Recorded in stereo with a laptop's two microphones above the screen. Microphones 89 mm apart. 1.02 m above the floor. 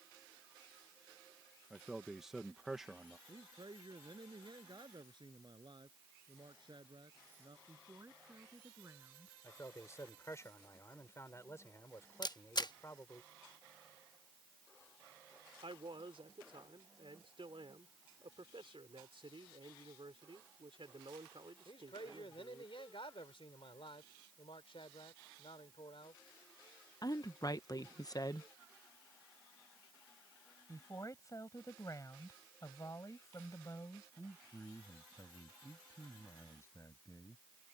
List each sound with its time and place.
1.7 s a man speaking: 5° right (ahead or behind)
3.3 s a man speaking: 55° right (ahead or behind)
7.7 s a woman speaking: 35° right (ahead or behind)
9.4 s a man speaking: 35° left (ahead or behind)
12.2 s a camera shutter: 50° left (ahead or behind)
15.6 s a man speaking: 75° right (ahead or behind)
21.6 s a man speaking: 85° left
27.0 s a woman speaking: 45° left (ahead or behind)
30.7 s a woman speaking: 35° left (ahead or behind)
34.2 s a man speaking: 30° left (ahead or behind)